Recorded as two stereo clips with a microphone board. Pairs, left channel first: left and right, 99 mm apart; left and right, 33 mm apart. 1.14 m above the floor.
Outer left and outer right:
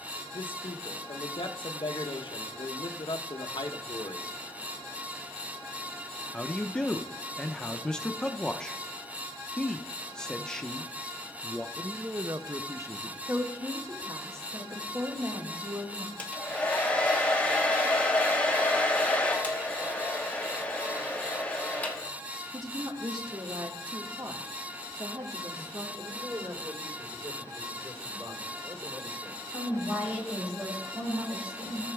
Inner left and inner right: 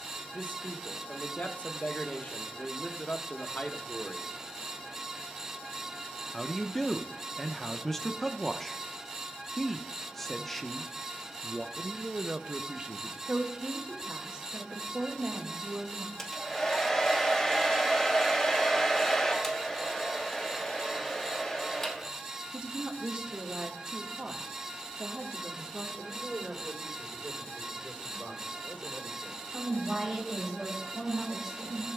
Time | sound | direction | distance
0.3 | a man speaking | 60° left (ahead or behind) | 1.0 m
6.3 | a man speaking | 10° left (ahead or behind) | 0.5 m
11.8 | a man speaking | 35° right (ahead or behind) | 0.6 m
13.3 | a woman speaking | 30° right (ahead or behind) | 1.6 m
16.2 | a hair dryer | 15° left (ahead or behind) | 1.2 m
22.5 | a woman speaking | 45° right (ahead or behind) | 2.0 m
26.0 | a man speaking | 80° right | 4 m
29.5 | a woman speaking | 10° right (ahead or behind) | 6 m